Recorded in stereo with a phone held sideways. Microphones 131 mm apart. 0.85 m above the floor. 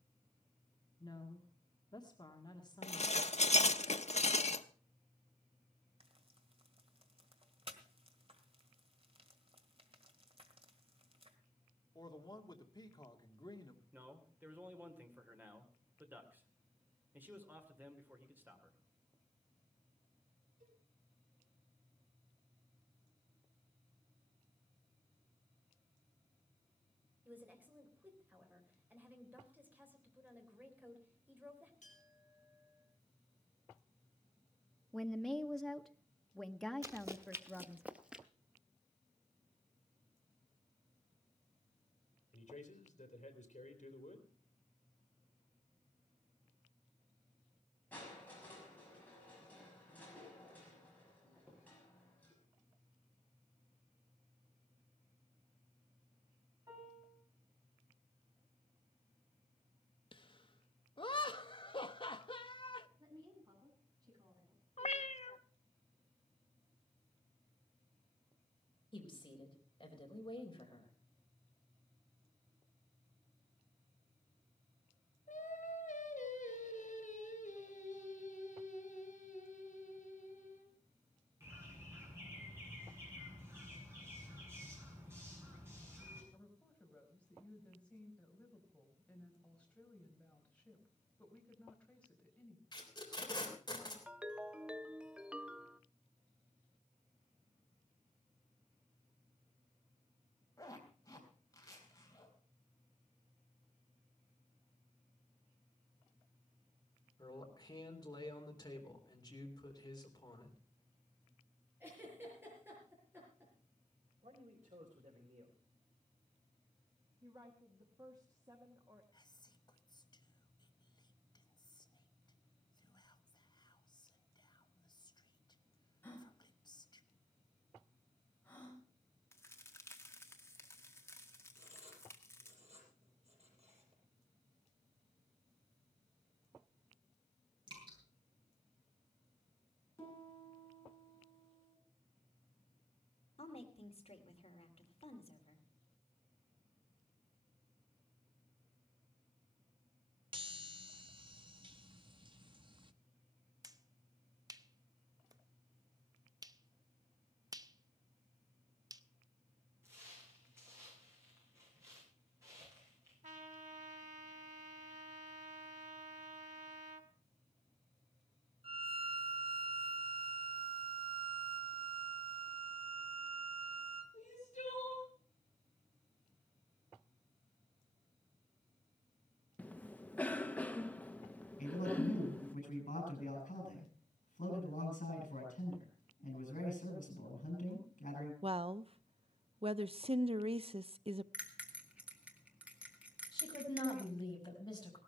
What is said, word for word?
No, thus far, not a sign. Or the one with the peacock and green. No, there was only one thing for her now, the ducks. And she was off to them before he could stop her. It was an excellent whip, however, and having doffed his cassock to put on a greatcoat, he drove the... When the May was out, when Guy found the first robins... Any traces that the head was carried to the wood? He was seated, evidently waiting for her. A reporter wrote that you had been seen at Liverpool in an Australian-bound ship, but we could not trace it to any. Her hand lay on the table, and Jude put his upon it. Why do you eat toast with every meal? He rifled the first seven or... A secret stew, it leaked and snaked throughout the house and down the street from Clip Street. I'll make things straight with her after the fun is over. Which we bought of the alcalde, floated alongside for our tender, and was very serviceable in hunting, gathering... twelve. Whether Cinderesis is a... She could not believe that Mister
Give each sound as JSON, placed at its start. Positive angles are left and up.
{"t": 1.0, "sound": "a woman speaking", "side_deg": 35, "distance_m": 1.6}
{"t": 2.8, "sound": "dishes clattering", "side_deg": 55, "distance_m": 0.7}
{"t": 6.0, "sound": "frying", "side_deg": -45, "distance_m": 1.7}
{"t": 11.9, "sound": "a man speaking", "side_deg": 30, "distance_m": 2.0}
{"t": 13.9, "sound": "a man speaking", "side_deg": -15, "distance_m": 2.5}
{"t": 20.6, "sound": "a cowbell", "side_deg": -80, "distance_m": 4.5}
{"t": 27.2, "sound": "a woman speaking", "side_deg": -15, "distance_m": 4.0}
{"t": 31.8, "sound": "a clink", "side_deg": 65, "distance_m": 5.5}
{"t": 34.9, "sound": "a woman speaking", "side_deg": 0, "distance_m": 0.6}
{"t": 36.8, "sound": "running footsteps", "side_deg": -25, "distance_m": 1.0}
{"t": 42.3, "sound": "a man speaking", "side_deg": 70, "distance_m": 3.0}
{"t": 47.9, "sound": "crushing", "side_deg": 10, "distance_m": 6.5}
{"t": 51.4, "sound": "a squeak", "side_deg": -10, "distance_m": 7.5}
{"t": 56.7, "sound": "a piano", "side_deg": -30, "distance_m": 4.5}
{"t": 60.1, "sound": "laughter", "side_deg": 40, "distance_m": 0.8}
{"t": 63.0, "sound": "a woman speaking", "side_deg": -30, "distance_m": 8.0}
{"t": 64.8, "sound": "a cat meowing", "side_deg": 60, "distance_m": 0.6}
{"t": 68.9, "sound": "a woman speaking", "side_deg": 35, "distance_m": 4.0}
{"t": 75.3, "sound": "singing", "side_deg": 75, "distance_m": 3.5}
{"t": 81.4, "sound": "a bird", "side_deg": -20, "distance_m": 8.0}
{"t": 86.3, "sound": "a woman speaking", "side_deg": 10, "distance_m": 4.5}
{"t": 92.7, "sound": "tape being pulled", "side_deg": 35, "distance_m": 3.5}
{"t": 94.1, "sound": "a ringtone", "side_deg": -10, "distance_m": 0.5}
{"t": 100.6, "sound": "a zipper", "side_deg": 25, "distance_m": 3.5}
{"t": 107.2, "sound": "a man speaking", "side_deg": 30, "distance_m": 3.5}
{"t": 111.8, "sound": "a giggle", "side_deg": -15, "distance_m": 6.0}
{"t": 114.2, "sound": "a man speaking", "side_deg": -65, "distance_m": 4.0}
{"t": 117.2, "sound": "a woman speaking", "side_deg": -30, "distance_m": 1.7}
{"t": 119.1, "sound": "whispering", "side_deg": 35, "distance_m": 1.1}
{"t": 126.0, "sound": "a gasp", "side_deg": 15, "distance_m": 4.5}
{"t": 129.3, "sound": "a crack", "side_deg": 20, "distance_m": 1.6}
{"t": 131.6, "sound": "writing", "side_deg": -50, "distance_m": 7.5}
{"t": 137.7, "sound": "dripping", "side_deg": -35, "distance_m": 9.0}
{"t": 140.0, "sound": "a piano", "side_deg": 20, "distance_m": 9.5}
{"t": 143.4, "sound": "a woman speaking", "side_deg": 50, "distance_m": 3.0}
{"t": 150.3, "sound": "a chime", "side_deg": -40, "distance_m": 0.7}
{"t": 153.6, "sound": "a finger snap", "side_deg": -30, "distance_m": 0.6}
{"t": 159.8, "sound": "footsteps", "side_deg": -20, "distance_m": 9.5}
{"t": 163.2, "sound": "a trumpet", "side_deg": -65, "distance_m": 1.8}
{"t": 168.6, "sound": "a violin", "side_deg": -45, "distance_m": 1.1}
{"t": 174.1, "sound": "crying", "side_deg": 60, "distance_m": 6.0}
{"t": 179.6, "sound": "a cough", "side_deg": 10, "distance_m": 0.6}
{"t": 181.6, "sound": "a man speaking", "side_deg": 75, "distance_m": 6.5}
{"t": 188.4, "sound": "a woman speaking", "side_deg": -45, "distance_m": 0.5}
{"t": 191.3, "sound": "a bell", "side_deg": -10, "distance_m": 2.0}
{"t": 193.3, "sound": "a woman speaking", "side_deg": 30, "distance_m": 5.0}